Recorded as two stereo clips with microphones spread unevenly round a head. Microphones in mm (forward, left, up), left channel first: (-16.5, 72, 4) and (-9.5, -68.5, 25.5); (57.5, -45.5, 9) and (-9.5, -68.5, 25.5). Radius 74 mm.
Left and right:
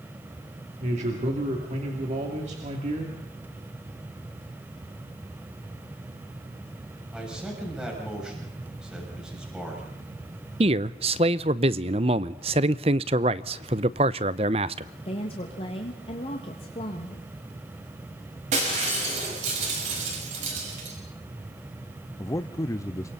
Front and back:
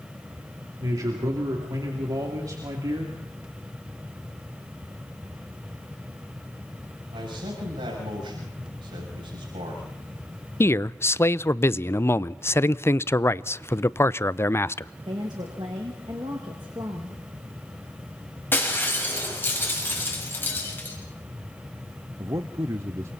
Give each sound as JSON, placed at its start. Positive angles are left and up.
{"t": 0.8, "sound": "a man speaking", "azimuth_deg": -130, "distance_m": 2.5}
{"t": 7.1, "sound": "a man speaking", "azimuth_deg": -170, "distance_m": 7.0}
{"t": 10.6, "sound": "a man speaking", "azimuth_deg": -40, "distance_m": 0.5}
{"t": 15.1, "sound": "a woman speaking", "azimuth_deg": 145, "distance_m": 1.9}
{"t": 18.5, "sound": "breaking glass", "azimuth_deg": -45, "distance_m": 5.5}
{"t": 22.2, "sound": "a man speaking", "azimuth_deg": 140, "distance_m": 0.6}